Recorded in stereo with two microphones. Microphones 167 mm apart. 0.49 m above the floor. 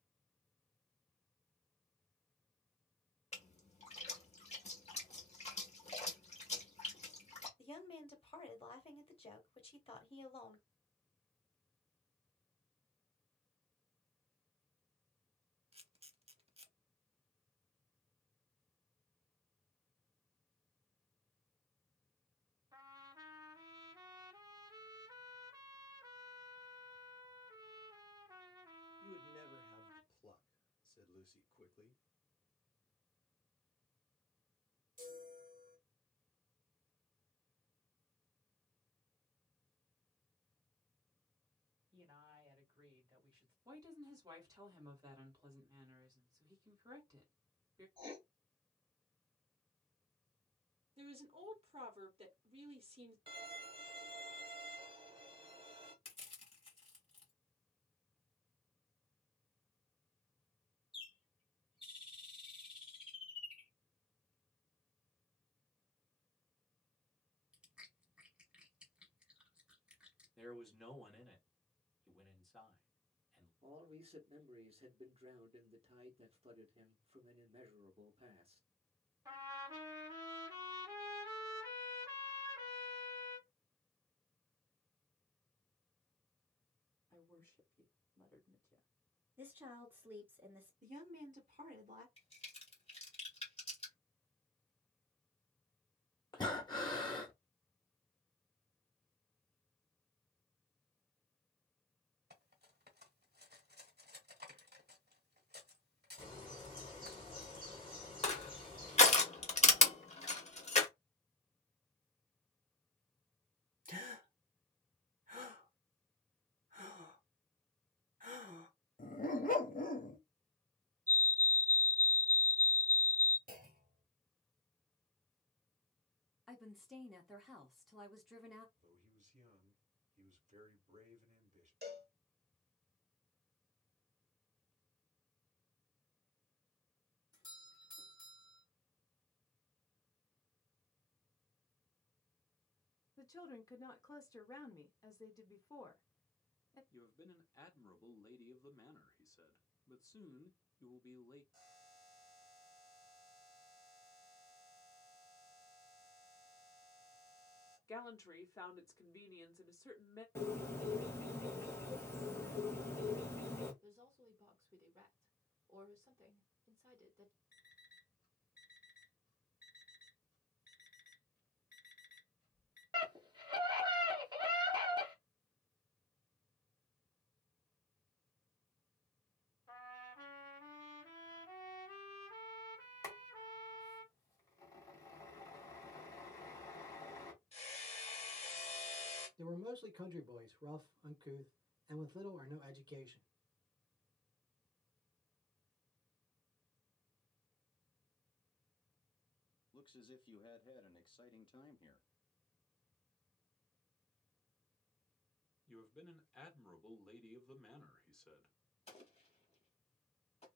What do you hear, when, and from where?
3.3 s a splash: 40° left (ahead or behind), 1.1 m
7.6 s a woman speaking: 35° left (ahead or behind), 1.1 m
15.7 s a camera shutter: 35° right (ahead or behind), 0.6 m
22.7 s a trumpet: 20° right (ahead or behind), 0.6 m
29.0 s a man speaking: 25° left (ahead or behind), 0.9 m
35.0 s a chime: 50° right (ahead or behind), 1.4 m
41.9 s a man speaking: 30° right (ahead or behind), 1.6 m
43.6 s a woman speaking: 20° right (ahead or behind), 2 m
48.0 s writing: 25° right (ahead or behind), 1.8 m
51.0 s a woman speaking: 35° right (ahead or behind), 1.4 m
53.3 s a violin: 30° right (ahead or behind), 0.6 m
56.0 s crushing: 35° left (ahead or behind), 1.8 m
60.9 s a bird: centre (ahead or behind), 1.7 m
67.5 s chewing: 5° right (ahead or behind), 1.1 m
70.4 s a man speaking: centre (ahead or behind), 1.4 m
73.6 s a man speaking: 35° right (ahead or behind), 1.1 m
79.2 s a trumpet: 20° right (ahead or behind), 1.4 m
87.1 s a woman speaking: 15° left (ahead or behind), 1.3 m
89.4 s a woman speaking: 10° right (ahead or behind), 1.5 m
90.8 s a woman speaking: 45° right (ahead or behind), 1.1 m
92.2 s a crack: 35° left (ahead or behind), 2 m
96.3 s breathing: 25° left (ahead or behind), 1.2 m
102.3 s cutlery clinking: 65° right (ahead or behind), 1.2 m
106.2 s a bird: 30° left (ahead or behind), 2 m
108.2 s crushing: 40° left (ahead or behind), 1.0 m
113.8 s a gasp: 50° right (ahead or behind), 1.6 m
119.0 s a dog barking: 50° left (ahead or behind), 0.6 m
121.1 s a fire alarm: 15° left (ahead or behind), 2.5 m
123.5 s a clunk: 50° right (ahead or behind), 1.2 m
126.5 s a woman speaking: centre (ahead or behind), 1.0 m
128.8 s a man speaking: 45° right (ahead or behind), 1.3 m
131.8 s a cowbell: 70° right (ahead or behind), 0.7 m
137.3 s a doorbell: 20° right (ahead or behind), 1.7 m
143.2 s a woman speaking: 20° left (ahead or behind), 1.0 m
146.9 s a man speaking: 20° left (ahead or behind), 0.7 m
151.5 s a buzzer: 5° right (ahead or behind), 2 m
157.9 s a woman speaking: 20° left (ahead or behind), 1.0 m
160.3 s a bird: 15° left (ahead or behind), 1.3 m
163.8 s a woman speaking: 15° right (ahead or behind), 1.7 m
167.5 s an alarm clock: 55° left (ahead or behind), 1.1 m
172.9 s a scream: 25° right (ahead or behind), 0.8 m
179.7 s a trumpet: 25° left (ahead or behind), 1.4 m
183.0 s boiling: 20° left (ahead or behind), 1.6 m
187.5 s hammering: 35° left (ahead or behind), 1.0 m
189.4 s a man speaking: 25° right (ahead or behind), 0.9 m
199.7 s a man speaking: 30° left (ahead or behind), 0.7 m
205.7 s a man speaking: 5° left (ahead or behind), 1.0 m
208.9 s an explosion: 35° left (ahead or behind), 1.3 m